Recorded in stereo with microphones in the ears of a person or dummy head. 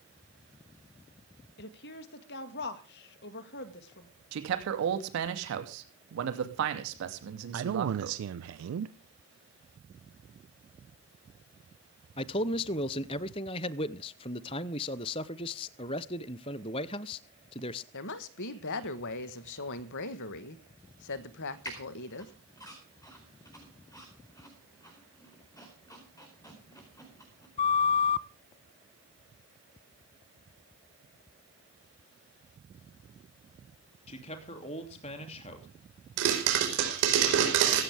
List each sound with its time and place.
1.6 s a woman speaking: 60° left (ahead or behind), 2.0 m
4.3 s a man speaking: 75° right (ahead or behind), 2.5 m
7.5 s a man speaking: 85° right, 0.9 m
12.2 s a man speaking: 30° left (ahead or behind), 0.8 m
17.9 s a woman speaking: 65° left (ahead or behind), 1.3 m
21.6 s a squeak: 15° left (ahead or behind), 4 m
27.6 s a flute: 25° left (ahead or behind), 0.5 m
34.1 s a man speaking: 35° left (ahead or behind), 2.5 m
36.2 s a pop: 70° right (ahead or behind), 5 m